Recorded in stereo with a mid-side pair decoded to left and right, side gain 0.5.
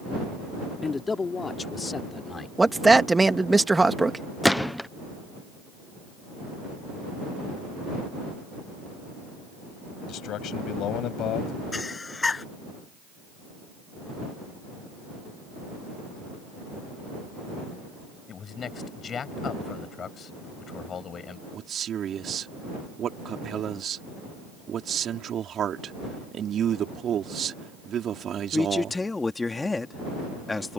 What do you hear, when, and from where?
0.8 s a man speaking: 30° left; by 2.5 s 25° left
2.6 s a man speaking: 15° right
4.4 s a gunshot: 5° left
10.1 s a man speaking: 65° left
11.7 s breathing: 25° left
18.3 s a man speaking: 45° left
21.5 s a man speaking: 55° right
28.5 s a man speaking: 20° left